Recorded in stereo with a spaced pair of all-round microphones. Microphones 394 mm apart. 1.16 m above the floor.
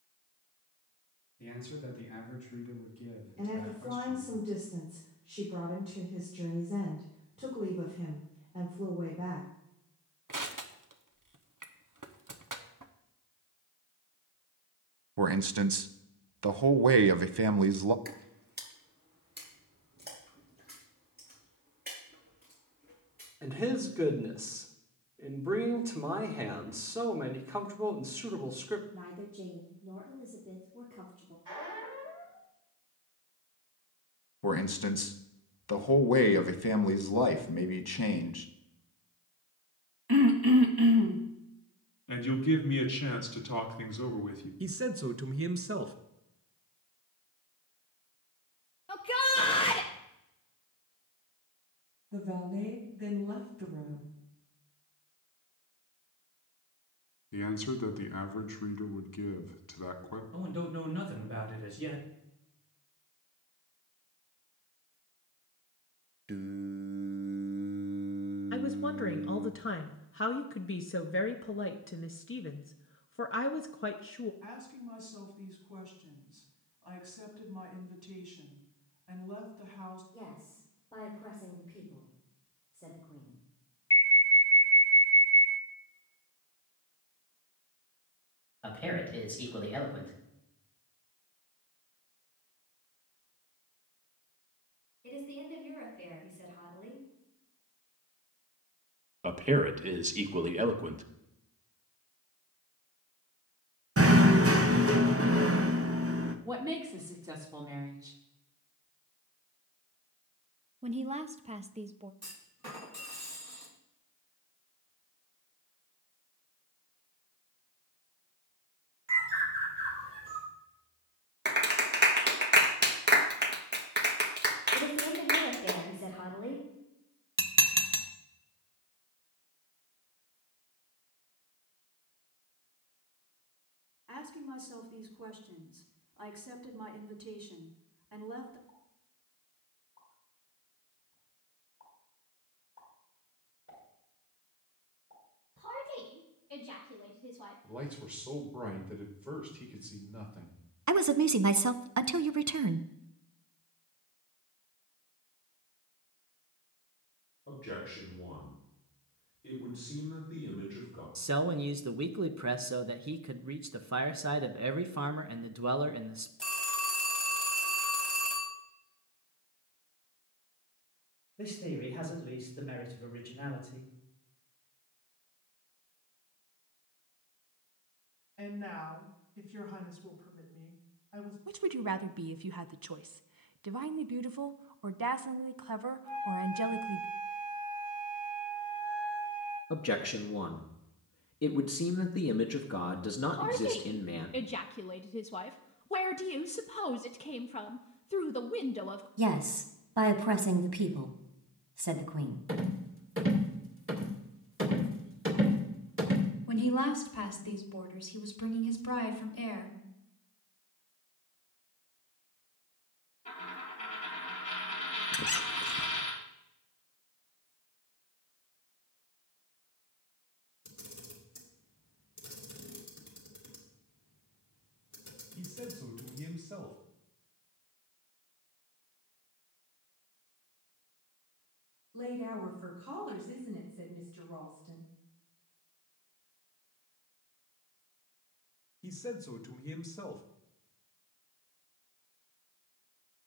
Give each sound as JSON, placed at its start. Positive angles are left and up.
{"t": 1.4, "sound": "a man speaking", "side_deg": 25, "distance_m": 6.0}
{"t": 3.4, "sound": "a woman speaking", "side_deg": -20, "distance_m": 3.5}
{"t": 10.3, "sound": "crushing", "side_deg": -50, "distance_m": 0.9}
{"t": 15.2, "sound": "a man speaking", "side_deg": -85, "distance_m": 0.6}
{"t": 18.1, "sound": "footsteps", "side_deg": -25, "distance_m": 1.2}
{"t": 23.4, "sound": "a man speaking", "side_deg": -5, "distance_m": 1.6}
{"t": 28.9, "sound": "a woman speaking", "side_deg": -20, "distance_m": 2.5}
{"t": 31.4, "sound": "a squeak", "side_deg": -85, "distance_m": 6.5}
{"t": 34.4, "sound": "a man speaking", "side_deg": 70, "distance_m": 0.9}
{"t": 40.1, "sound": "throat clearing", "side_deg": -70, "distance_m": 1.4}
{"t": 42.1, "sound": "a man speaking", "side_deg": 50, "distance_m": 1.7}
{"t": 44.6, "sound": "a man speaking", "side_deg": -35, "distance_m": 0.8}
{"t": 48.9, "sound": "a shout", "side_deg": 15, "distance_m": 0.7}
{"t": 52.1, "sound": "a woman speaking", "side_deg": -80, "distance_m": 6.0}
{"t": 57.3, "sound": "a man speaking", "side_deg": 55, "distance_m": 0.9}
{"t": 60.3, "sound": "a man speaking", "side_deg": -35, "distance_m": 5.0}
{"t": 66.3, "sound": "singing", "side_deg": -25, "distance_m": 0.6}
{"t": 68.5, "sound": "a woman speaking", "side_deg": 30, "distance_m": 0.7}
{"t": 74.4, "sound": "a woman speaking", "side_deg": -80, "distance_m": 6.0}
{"t": 80.1, "sound": "a woman speaking", "side_deg": 10, "distance_m": 2.5}
{"t": 83.9, "sound": "an alarm", "side_deg": 65, "distance_m": 3.0}
{"t": 88.6, "sound": "a man speaking", "side_deg": 5, "distance_m": 5.5}
{"t": 95.0, "sound": "a woman speaking", "side_deg": 25, "distance_m": 6.5}
{"t": 99.2, "sound": "a man speaking", "side_deg": -20, "distance_m": 1.0}
{"t": 104.0, "sound": "knocking", "side_deg": -35, "distance_m": 0.8}
{"t": 106.5, "sound": "a woman speaking", "side_deg": -10, "distance_m": 2.0}
{"t": 110.8, "sound": "a woman speaking", "side_deg": -15, "distance_m": 0.6}
{"t": 112.2, "sound": "a clunk", "side_deg": -65, "distance_m": 2.5}
{"t": 119.1, "sound": "a bird", "side_deg": -85, "distance_m": 3.0}
{"t": 121.5, "sound": "a clap", "side_deg": -25, "distance_m": 1.2}
{"t": 124.7, "sound": "a woman speaking", "side_deg": 45, "distance_m": 2.0}
{"t": 127.4, "sound": "dishes clattering", "side_deg": -30, "distance_m": 0.8}
{"t": 134.1, "sound": "a woman speaking", "side_deg": -60, "distance_m": 2.5}
{"t": 138.7, "sound": "a pop", "side_deg": 40, "distance_m": 5.0}
{"t": 145.6, "sound": "a woman speaking", "side_deg": -90, "distance_m": 3.5}
{"t": 147.6, "sound": "a man speaking", "side_deg": -5, "distance_m": 4.0}
{"t": 150.9, "sound": "a woman speaking", "side_deg": -45, "distance_m": 0.5}
{"t": 157.5, "sound": "a man speaking", "side_deg": 30, "distance_m": 3.5}
{"t": 161.2, "sound": "a man speaking", "side_deg": -45, "distance_m": 0.8}
{"t": 166.4, "sound": "a phone ringing", "side_deg": 0, "distance_m": 4.0}
{"t": 171.4, "sound": "a man speaking", "side_deg": 25, "distance_m": 4.5}
{"t": 178.4, "sound": "a woman speaking", "side_deg": -90, "distance_m": 6.5}
{"t": 181.5, "sound": "a woman speaking", "side_deg": -60, "distance_m": 0.6}
{"t": 186.1, "sound": "a flute", "side_deg": -85, "distance_m": 5.5}
{"t": 189.7, "sound": "a man speaking", "side_deg": 40, "distance_m": 0.8}
{"t": 193.3, "sound": "a woman speaking", "side_deg": 15, "distance_m": 0.6}
{"t": 199.2, "sound": "a woman speaking", "side_deg": -75, "distance_m": 1.2}
{"t": 202.5, "sound": "a rattle", "side_deg": -30, "distance_m": 1.9}
{"t": 206.5, "sound": "a woman speaking", "side_deg": 65, "distance_m": 1.9}
{"t": 213.2, "sound": "a dropped coin", "side_deg": 20, "distance_m": 3.0}
{"t": 215.1, "sound": "a squeak", "side_deg": 35, "distance_m": 0.6}
{"t": 220.7, "sound": "a camera shutter", "side_deg": 45, "distance_m": 2.5}
{"t": 225.4, "sound": "a man speaking", "side_deg": -25, "distance_m": 2.0}
{"t": 231.9, "sound": "a woman speaking", "side_deg": -80, "distance_m": 3.5}
{"t": 238.8, "sound": "a man speaking", "side_deg": 10, "distance_m": 1.4}